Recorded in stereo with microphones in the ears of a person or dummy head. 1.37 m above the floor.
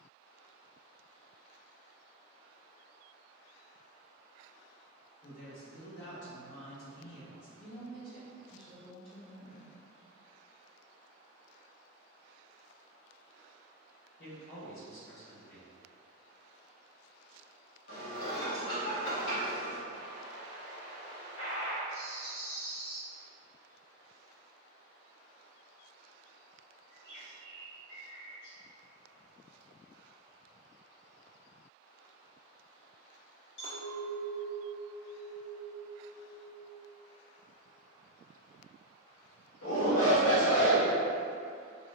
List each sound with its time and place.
5.2 s a man speaking: 55° left (ahead or behind), 1.0 m
7.6 s a woman speaking: 60° left (ahead or behind), 1.8 m
14.2 s a man speaking: 70° left (ahead or behind), 1.2 m
17.9 s dishes clattering: 55° left (ahead or behind), 1.3 m
19.9 s an explosion: 40° left (ahead or behind), 0.9 m
21.9 s a rattle: 75° left (ahead or behind), 1.6 m
26.9 s a bird: 35° left (ahead or behind), 1.0 m
33.6 s a clink: 65° left (ahead or behind), 1.4 m
39.6 s a shout: 80° left, 1.3 m